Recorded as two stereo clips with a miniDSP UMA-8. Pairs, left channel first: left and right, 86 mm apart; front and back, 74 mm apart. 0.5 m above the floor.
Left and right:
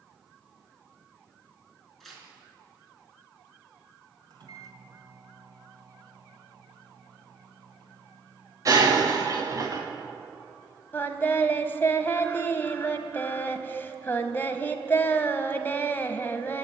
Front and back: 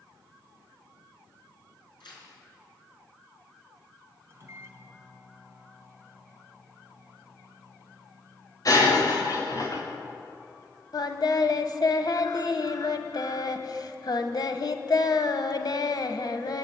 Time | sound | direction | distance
2.0 | tearing paper | straight ahead | 6 m
4.3 | a microwave | 125° right | 3.5 m
8.7 | breaking glass | 40° right | 5 m
10.9 | singing | 25° left | 1.4 m